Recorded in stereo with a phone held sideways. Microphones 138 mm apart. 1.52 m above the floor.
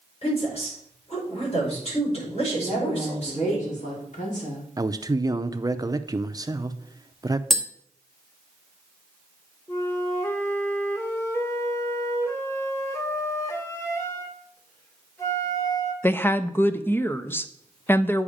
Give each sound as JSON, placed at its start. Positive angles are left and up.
{"t": 0.2, "sound": "a woman speaking", "side_deg": 45, "distance_m": 5.5}
{"t": 2.6, "sound": "a woman speaking", "side_deg": 60, "distance_m": 4.0}
{"t": 4.8, "sound": "a man speaking", "side_deg": -25, "distance_m": 0.5}
{"t": 7.5, "sound": "tapping", "side_deg": 0, "distance_m": 1.1}
{"t": 9.7, "sound": "a flute", "side_deg": 20, "distance_m": 1.2}
{"t": 16.0, "sound": "a woman speaking", "side_deg": 15, "distance_m": 0.6}